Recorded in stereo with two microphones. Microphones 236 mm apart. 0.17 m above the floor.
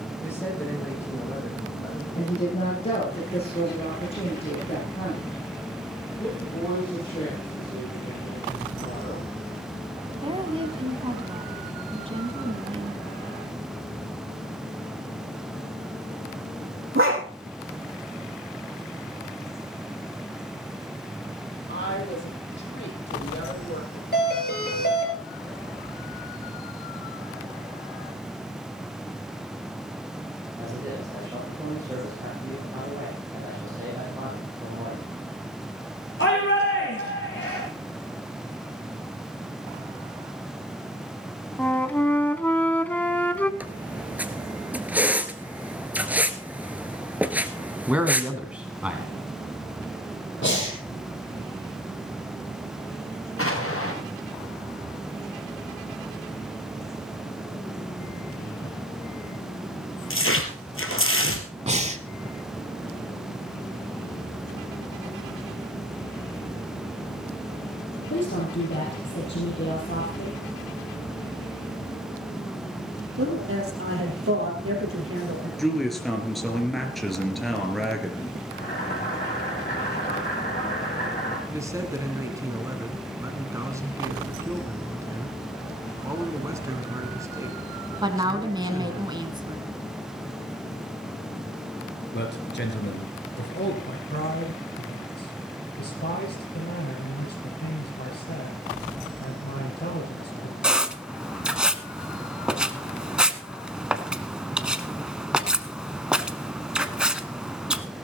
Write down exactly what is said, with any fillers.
We said that in nineteen eleven. And he did not doubt that this was an opportunity at that time. What is the chance? They were lived in contact with General Millen. I was intrigued in the artwork. As it is, I shall perform the service after you come my way, and I shall say I find it from life. Are you ready? Where are the others? I am. Please don't do that, said Jimmy Dale softly. Little as I had thought, never to handle it. Julius found him selling matches in town, ragged. It is said that in nineteen eleven, eleven thousand people were killed in Montana, all in the western part of the state. But now the man made no answer. But, gentlemen, behold my pride, despised the manner in which the things are said, and my intelligence.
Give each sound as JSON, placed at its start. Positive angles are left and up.
{"t": 0.2, "sound": "a man speaking", "side_deg": 10, "distance_m": 7.5}
{"t": 2.1, "sound": "a woman speaking", "side_deg": 25, "distance_m": 8.5}
{"t": 6.2, "sound": "a man speaking", "side_deg": 25, "distance_m": 8.5}
{"t": 10.2, "sound": "a woman speaking", "side_deg": -25, "distance_m": 1.3}
{"t": 16.9, "sound": "a dog barking", "side_deg": -65, "distance_m": 3.5}
{"t": 21.7, "sound": "a woman speaking", "side_deg": 55, "distance_m": 5.5}
{"t": 24.1, "sound": "a doorbell", "side_deg": 45, "distance_m": 4.0}
{"t": 30.6, "sound": "a man speaking", "side_deg": -15, "distance_m": 7.0}
{"t": 36.2, "sound": "a shout", "side_deg": 60, "distance_m": 4.0}
{"t": 41.6, "sound": "a flute", "side_deg": 5, "distance_m": 0.6}
{"t": 43.6, "sound": "a squeak", "side_deg": -5, "distance_m": 1.0}
{"t": 47.9, "sound": "a man speaking", "side_deg": -5, "distance_m": 1.4}
{"t": 50.4, "sound": "breathing", "side_deg": 55, "distance_m": 4.5}
{"t": 53.4, "sound": "an explosion", "side_deg": 75, "distance_m": 4.5}
{"t": 60.1, "sound": "tearing paper", "side_deg": 70, "distance_m": 2.0}
{"t": 61.7, "sound": "breathing", "side_deg": -30, "distance_m": 0.8}
{"t": 68.1, "sound": "a woman speaking", "side_deg": 55, "distance_m": 5.5}
{"t": 73.2, "sound": "a woman speaking", "side_deg": -75, "distance_m": 5.0}
{"t": 75.6, "sound": "a man speaking", "side_deg": 0, "distance_m": 3.0}
{"t": 78.5, "sound": "boiling", "side_deg": 40, "distance_m": 7.0}
{"t": 81.5, "sound": "a man speaking", "side_deg": -15, "distance_m": 2.0}
{"t": 88.0, "sound": "a woman speaking", "side_deg": -20, "distance_m": 1.9}
{"t": 92.1, "sound": "a man speaking", "side_deg": 55, "distance_m": 3.0}
{"t": 93.8, "sound": "a man speaking", "side_deg": 45, "distance_m": 6.0}
{"t": 100.6, "sound": "a squeak", "side_deg": -5, "distance_m": 0.8}